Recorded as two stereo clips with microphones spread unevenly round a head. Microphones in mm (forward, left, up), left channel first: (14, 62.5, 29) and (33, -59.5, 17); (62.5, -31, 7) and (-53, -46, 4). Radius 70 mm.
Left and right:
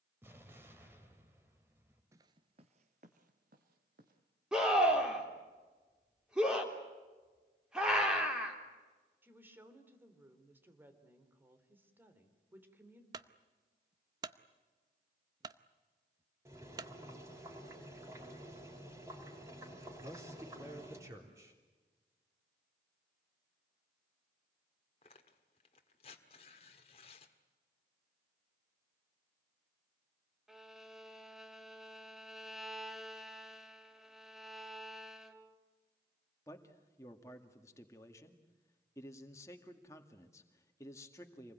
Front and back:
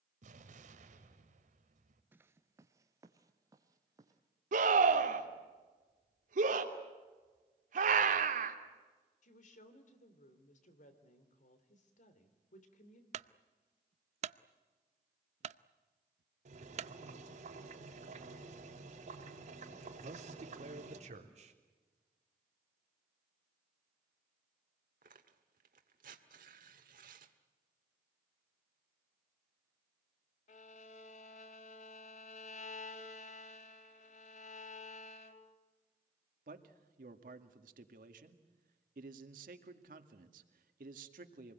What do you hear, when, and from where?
0.2 s an explosion: 155° right, 3 m
2.1 s footsteps: 130° right, 1.0 m; by 4.2 s 115° right, 3 m
4.5 s a scream: 165° right, 3 m
9.2 s a woman speaking: 5° right, 3.5 m
13.1 s a clunk: 145° right, 0.7 m
16.4 s boiling: 150° right, 4.5 m
20.0 s a man speaking: 150° right, 3.5 m
25.0 s tearing paper: 150° left, 1.7 m
30.5 s a violin: 10° left, 1.5 m
36.5 s a man speaking: 170° left, 2.0 m